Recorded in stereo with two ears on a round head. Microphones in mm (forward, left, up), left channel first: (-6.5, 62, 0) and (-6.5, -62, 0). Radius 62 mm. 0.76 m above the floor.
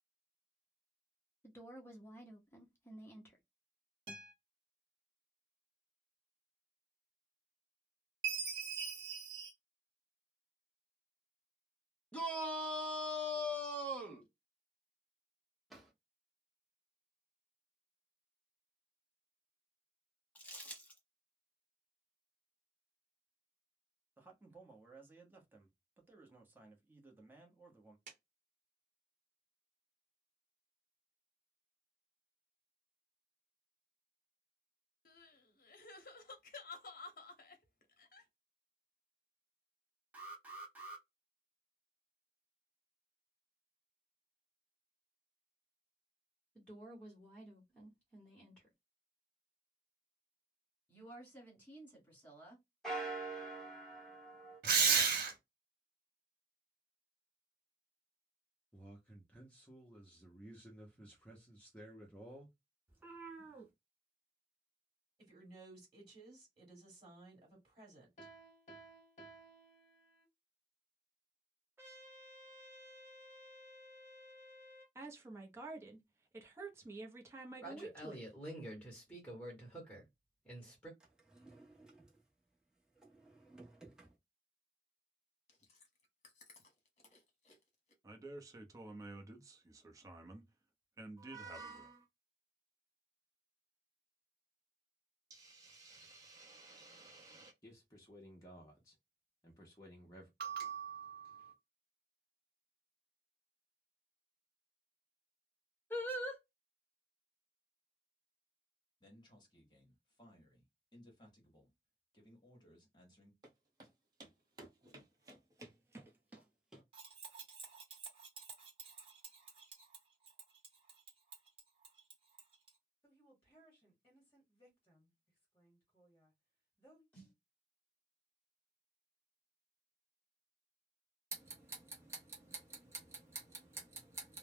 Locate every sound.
1.4 s a woman speaking: 20° left (ahead or behind), 0.6 m
4.1 s a guitar: 45° right (ahead or behind), 1.2 m
8.2 s a chime: 30° right (ahead or behind), 1.1 m
12.1 s a shout: 10° left (ahead or behind), 0.7 m
15.7 s a drawer: centre (ahead or behind), 1.0 m
20.4 s crumpling: 10° left (ahead or behind), 0.9 m
24.2 s a man speaking: 15° right (ahead or behind), 0.9 m
28.1 s a clap: 55° right (ahead or behind), 0.9 m
35.0 s crying: 75° left (ahead or behind), 0.6 m
40.1 s an alarm: 10° right (ahead or behind), 0.9 m
46.5 s a woman speaking: 10° left (ahead or behind), 1.1 m
50.9 s a woman speaking: 15° left (ahead or behind), 1.7 m
52.8 s a bell: centre (ahead or behind), 1.2 m
54.6 s a drill: 75° right (ahead or behind), 1.0 m
58.7 s a man speaking: 10° left (ahead or behind), 0.7 m
62.9 s a cat meowing: 15° right (ahead or behind), 1.2 m
65.2 s a woman speaking: 30° right (ahead or behind), 1.9 m
68.2 s a piano: 55° left (ahead or behind), 0.8 m
71.8 s a trumpet: 15° right (ahead or behind), 1.3 m
75.0 s a woman speaking: 20° right (ahead or behind), 0.7 m
77.6 s a man speaking: 10° left (ahead or behind), 1.1 m
81.0 s a drawer: 5° right (ahead or behind), 0.7 m
85.5 s chewing: 50° left (ahead or behind), 0.9 m
88.0 s a man speaking: 25° right (ahead or behind), 0.7 m
91.2 s a squeak: 25° right (ahead or behind), 0.8 m
95.3 s a hiss: 25° right (ahead or behind), 0.6 m
97.6 s a man speaking: 25° left (ahead or behind), 0.7 m
100.4 s a bell: 70° right (ahead or behind), 0.7 m
105.9 s singing: 15° left (ahead or behind), 0.5 m
109.0 s a man speaking: 30° left (ahead or behind), 1.1 m
113.4 s footsteps: 30° right (ahead or behind), 1.6 m; by 116.8 s centre (ahead or behind), 0.8 m
116.9 s cutlery clinking: 40° right (ahead or behind), 0.9 m
123.0 s a woman speaking: 15° left (ahead or behind), 1.3 m
127.1 s a snare drum: 15° left (ahead or behind), 1.6 m
131.3 s ticking: 20° right (ahead or behind), 0.7 m